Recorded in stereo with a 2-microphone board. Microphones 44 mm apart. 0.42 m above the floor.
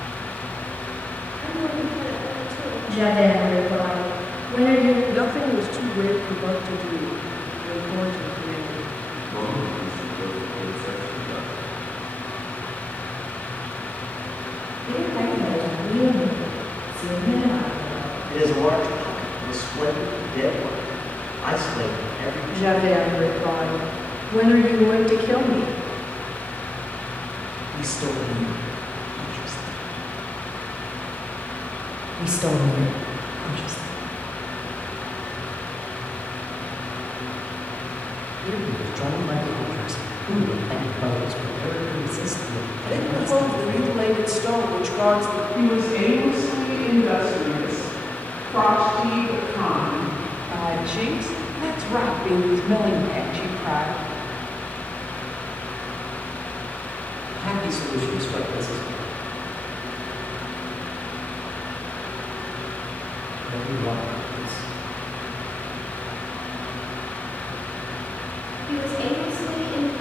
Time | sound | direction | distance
1.4 | a woman speaking | 10° left (ahead or behind) | 2 m
2.9 | a woman speaking | 15° right (ahead or behind) | 2 m
5.1 | a woman speaking | 5° left (ahead or behind) | 0.8 m
9.2 | a man speaking | 50° left (ahead or behind) | 2.5 m
14.9 | a woman speaking | 35° left (ahead or behind) | 1.6 m
18.3 | a man speaking | 30° left (ahead or behind) | 1.2 m
22.5 | a woman speaking | 30° left (ahead or behind) | 1.0 m
27.7 | a woman speaking | 15° left (ahead or behind) | 1.4 m
32.2 | a woman speaking | 25° right (ahead or behind) | 1.0 m
38.4 | a man speaking | 15° right (ahead or behind) | 1.1 m
42.9 | a woman speaking | 10° right (ahead or behind) | 1.2 m
45.5 | a woman speaking | 30° left (ahead or behind) | 2.5 m
50.5 | a woman speaking | 25° right (ahead or behind) | 1.0 m
57.4 | a man speaking | 10° left (ahead or behind) | 2 m
63.5 | a man speaking | 50° left (ahead or behind) | 2 m
68.7 | a woman speaking | 35° left (ahead or behind) | 2 m